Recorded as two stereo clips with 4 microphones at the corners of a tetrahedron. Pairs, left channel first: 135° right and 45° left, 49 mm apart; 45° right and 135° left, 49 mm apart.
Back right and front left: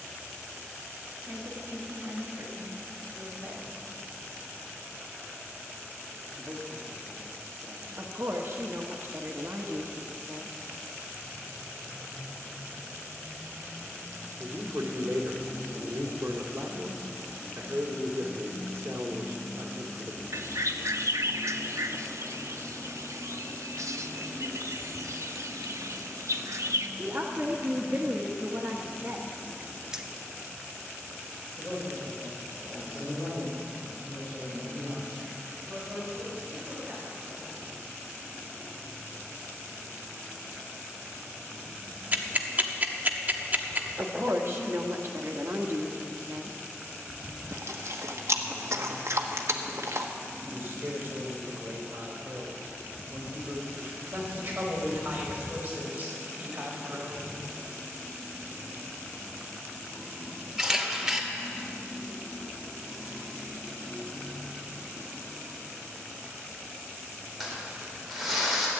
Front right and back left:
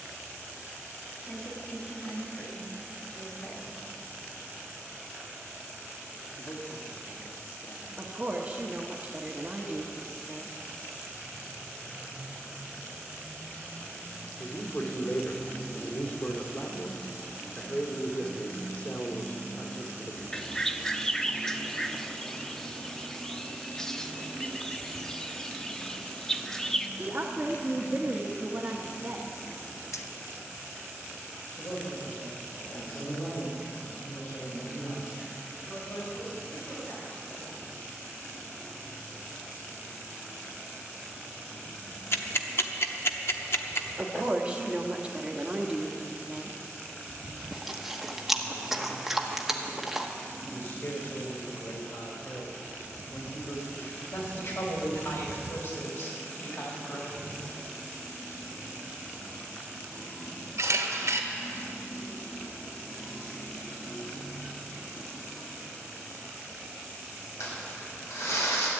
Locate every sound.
1.3 s a woman speaking: 15° left, 2.5 m
6.3 s a man speaking: 25° right, 2 m
8.0 s a woman speaking: 80° left, 1.2 m
14.4 s a man speaking: 10° left, 2.5 m
20.3 s a bird: 35° left, 0.6 m
27.0 s a woman speaking: 90° left, 1.3 m
29.9 s keys jangling: 35° right, 0.7 m
31.6 s a man speaking: 75° right, 4 m
35.6 s a woman speaking: 25° right, 6.5 m
42.1 s ticking: 15° right, 1.0 m
44.0 s a woman speaking: 70° left, 1.4 m
47.5 s chewing: 50° left, 1.2 m
50.4 s a man speaking: 5° right, 3.5 m
54.1 s a woman speaking: 15° right, 4 m
60.6 s a camera shutter: 125° left, 1.8 m
67.4 s crumpling: 45° right, 4 m